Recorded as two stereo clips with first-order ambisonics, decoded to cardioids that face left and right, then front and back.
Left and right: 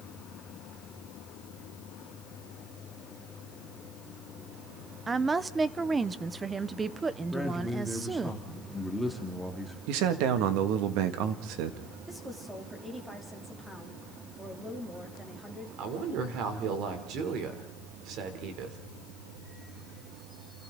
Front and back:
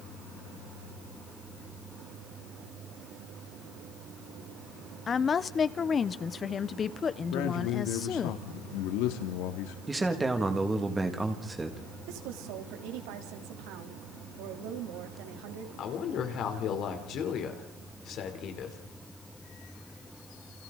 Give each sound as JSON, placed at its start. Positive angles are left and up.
{"t": 5.1, "sound": "a woman speaking", "azimuth_deg": -40, "distance_m": 0.6}
{"t": 7.3, "sound": "a man speaking", "azimuth_deg": -5, "distance_m": 1.9}
{"t": 9.9, "sound": "a man speaking", "azimuth_deg": -100, "distance_m": 1.8}
{"t": 12.1, "sound": "a woman speaking", "azimuth_deg": -175, "distance_m": 3.0}
{"t": 15.8, "sound": "a woman speaking", "azimuth_deg": -50, "distance_m": 3.0}